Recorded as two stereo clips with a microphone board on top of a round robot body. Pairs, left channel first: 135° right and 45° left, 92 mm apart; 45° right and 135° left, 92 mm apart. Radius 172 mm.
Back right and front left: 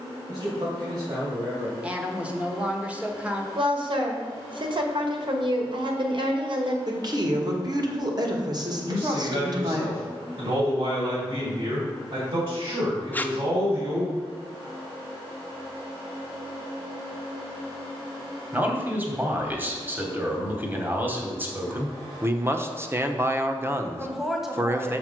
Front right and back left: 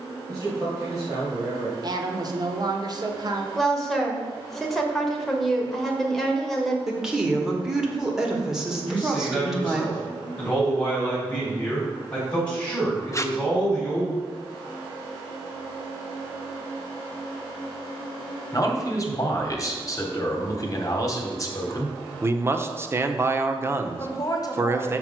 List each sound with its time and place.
0.3 s a man speaking: 85° left, 2.5 m
1.8 s a woman speaking: 115° left, 1.5 m
3.5 s a woman speaking: 40° left, 1.7 m
6.9 s a woman speaking: 50° left, 1.9 m
8.9 s a man speaking: 35° left, 4 m
13.1 s tape being pulled: 75° right, 0.8 m
18.5 s a man speaking: 15° right, 1.9 m
22.2 s a man speaking: 90° left, 1.0 m
24.0 s a woman speaking: 40° right, 1.6 m